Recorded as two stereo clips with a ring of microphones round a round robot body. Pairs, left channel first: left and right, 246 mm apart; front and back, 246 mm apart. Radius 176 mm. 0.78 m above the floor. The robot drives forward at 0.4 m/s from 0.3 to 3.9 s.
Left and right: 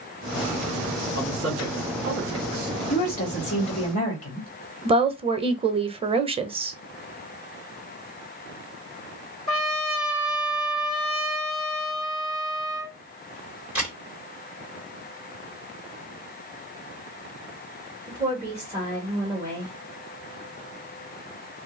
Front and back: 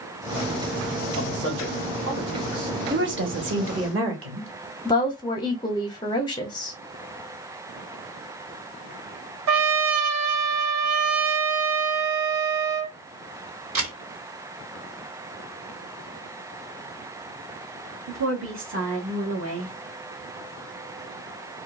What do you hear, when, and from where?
1.1 s a man speaking: 85° right, 1.7 m; by 2.7 s 115° right, 1.8 m
2.9 s a woman speaking: 150° left, 1.3 m; by 4.5 s 160° left, 1.6 m
4.8 s a woman speaking: 55° right, 0.6 m
9.5 s a trumpet: 165° left, 0.8 m
13.8 s a camera shutter: 175° right, 2 m
18.1 s a woman speaking: 160° right, 1.3 m